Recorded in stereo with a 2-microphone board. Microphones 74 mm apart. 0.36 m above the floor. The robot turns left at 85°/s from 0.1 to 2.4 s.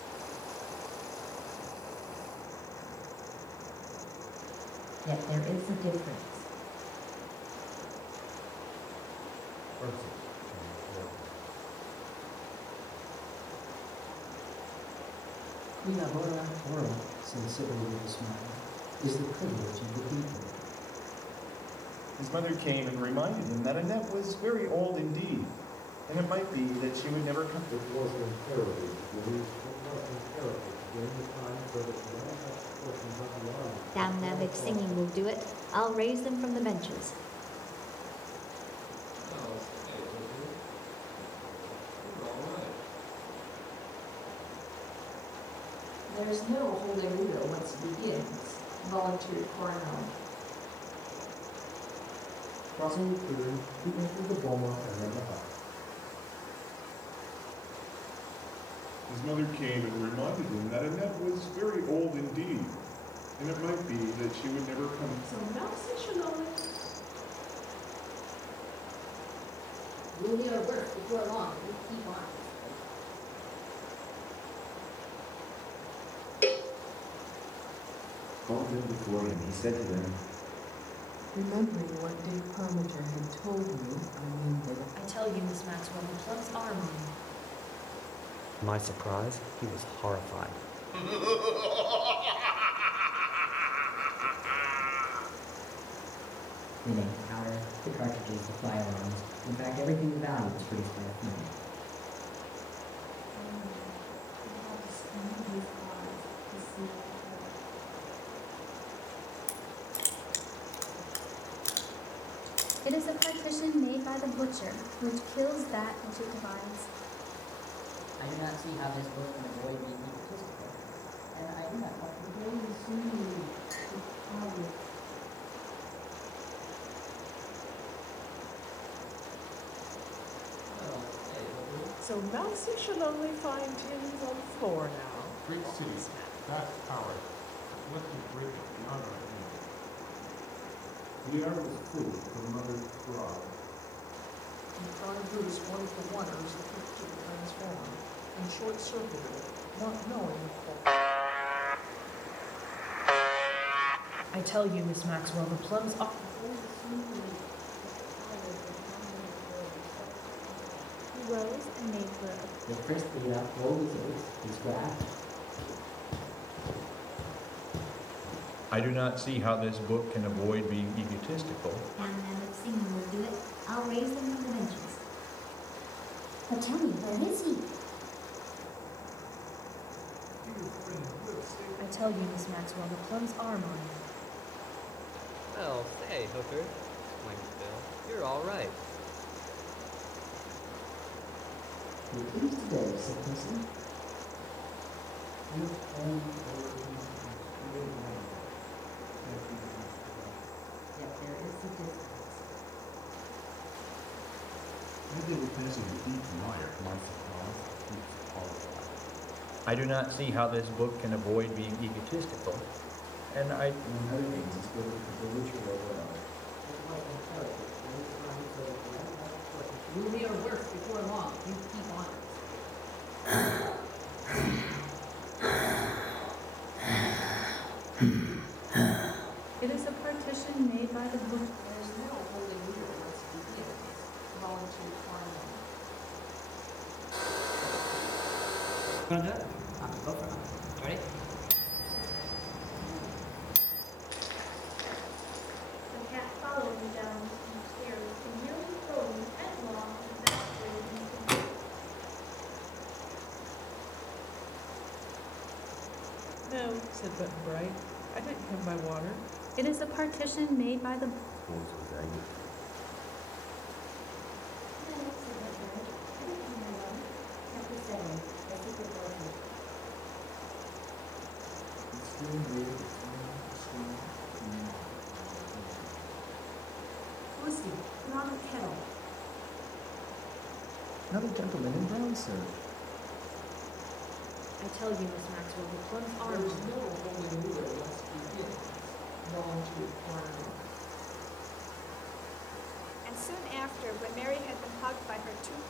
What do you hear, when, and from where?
5.0 s a woman speaking: 45° right (ahead or behind), 1.9 m
9.8 s a man speaking: 20° left (ahead or behind), 1.9 m
15.8 s a man speaking: 65° right (ahead or behind), 2.0 m
22.2 s a man speaking: 50° right (ahead or behind), 2 m
27.7 s a man speaking: 75° left (ahead or behind), 7 m
29.6 s a man speaking: 25° left (ahead or behind), 5.5 m
34.0 s a woman speaking: 10° left (ahead or behind), 1.4 m
39.2 s a man speaking: 70° left (ahead or behind), 4 m
46.1 s a woman speaking: 65° left (ahead or behind), 5 m
52.8 s a man speaking: 50° left (ahead or behind), 6.5 m
59.1 s a man speaking: 5° right (ahead or behind), 6 m
65.2 s a woman speaking: 10° left (ahead or behind), 4 m
66.6 s a dropped coin: 65° left (ahead or behind), 3.5 m
70.1 s a woman speaking: 55° left (ahead or behind), 6.5 m
76.4 s a cowbell: 25° left (ahead or behind), 1.3 m
78.5 s a man speaking: 10° left (ahead or behind), 6.5 m
81.3 s a woman speaking: 50° right (ahead or behind), 2 m
85.0 s a woman speaking: 5° right (ahead or behind), 2.5 m
88.6 s a man speaking: 15° left (ahead or behind), 0.9 m
90.9 s laughter: 10° right (ahead or behind), 1.8 m
96.8 s a man speaking: 30° left (ahead or behind), 5.5 m
103.3 s a woman speaking: 80° left, 8 m
109.5 s crushing: 40° left (ahead or behind), 1.6 m
112.8 s a woman speaking: 45° left (ahead or behind), 1.9 m
118.2 s a man speaking: 60° left (ahead or behind), 3 m
122.2 s a woman speaking: 70° left (ahead or behind), 4.5 m
123.7 s a clink: 55° left (ahead or behind), 8 m
130.7 s a man speaking: 75° left (ahead or behind), 4.5 m
132.0 s a woman speaking: 35° left (ahead or behind), 1.4 m
135.5 s a man speaking: 65° left (ahead or behind), 3 m
141.2 s a man speaking: 70° left (ahead or behind), 4.5 m
144.8 s a woman speaking: 50° left (ahead or behind), 2 m
150.8 s a buzzer: 10° right (ahead or behind), 0.8 m
154.3 s a woman speaking: 20° right (ahead or behind), 2 m
156.2 s a woman speaking: 60° left (ahead or behind), 8.5 m
161.1 s a woman speaking: 35° right (ahead or behind), 0.9 m
162.7 s a man speaking: 65° left (ahead or behind), 5.5 m
165.0 s footsteps: 60° left (ahead or behind), 1.5 m; by 168.4 s 45° left (ahead or behind), 4.5 m
168.7 s a man speaking: 10° left (ahead or behind), 1.8 m
172.0 s a woman speaking: 5° left (ahead or behind), 5.5 m
176.5 s a woman speaking: 55° left (ahead or behind), 3 m
180.4 s a man speaking: 40° right (ahead or behind), 3 m
181.8 s a woman speaking: 50° right (ahead or behind), 1.8 m
185.5 s a man speaking: 20° right (ahead or behind), 0.9 m
192.1 s a man speaking: 75° left (ahead or behind), 9.5 m
195.5 s a man speaking: 30° right (ahead or behind), 2.5 m
201.0 s a woman speaking: 35° left (ahead or behind), 3 m
205.1 s a man speaking: 60° left (ahead or behind), 4 m
206.8 s a man speaking: 25° left (ahead or behind), 2.5 m
209.7 s a man speaking: 25° right (ahead or behind), 1.3 m
213.8 s a man speaking: centre (ahead or behind), 6 m
216.7 s a man speaking: 70° left (ahead or behind), 4 m
219.9 s a woman speaking: 25° left (ahead or behind), 3 m
223.2 s a gasp: 20° left (ahead or behind), 4.5 m
229.6 s a woman speaking: 35° left (ahead or behind), 1.8 m
231.6 s a woman speaking: 65° left (ahead or behind), 3.5 m
237.1 s a hair dryer: 80° left, 4 m
239.1 s a bicycle bell: 20° right (ahead or behind), 2.5 m
244.1 s frying: 60° left (ahead or behind), 5.5 m
245.9 s a woman speaking: 20° left (ahead or behind), 7.5 m
250.3 s a door slam: centre (ahead or behind), 2 m
256.5 s a woman speaking: 10° left (ahead or behind), 1.3 m
259.6 s a woman speaking: 30° left (ahead or behind), 1.1 m
261.3 s a man speaking: 35° left (ahead or behind), 1.4 m
264.8 s a woman speaking: 45° left (ahead or behind), 8 m
267.5 s a woman speaking: 30° left (ahead or behind), 6 m
271.9 s a man speaking: 75° left (ahead or behind), 5 m
277.4 s a woman speaking: 30° right (ahead or behind), 3.5 m
281.1 s a man speaking: 50° right (ahead or behind), 1.8 m
284.6 s a woman speaking: 20° right (ahead or behind), 1.0 m
286.2 s a woman speaking: 70° left (ahead or behind), 5.5 m
293.1 s a woman speaking: 5° left (ahead or behind), 1.1 m